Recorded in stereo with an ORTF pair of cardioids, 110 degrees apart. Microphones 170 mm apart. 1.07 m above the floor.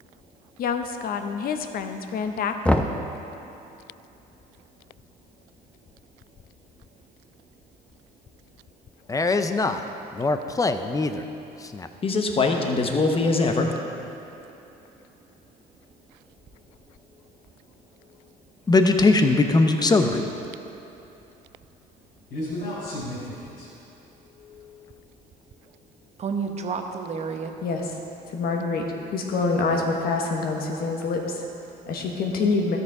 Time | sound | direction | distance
0.6 | a woman speaking | 60° left | 0.7 m
2.6 | knocking | 5° left | 0.6 m
9.1 | a man speaking | 20° left | 0.5 m
12.0 | a man speaking | 35° left | 1.0 m
18.7 | a man speaking | 25° left | 0.7 m
22.3 | a man speaking | 60° left | 4 m
26.2 | a woman speaking | 40° right | 1.0 m
27.6 | a woman speaking | 65° left | 1.4 m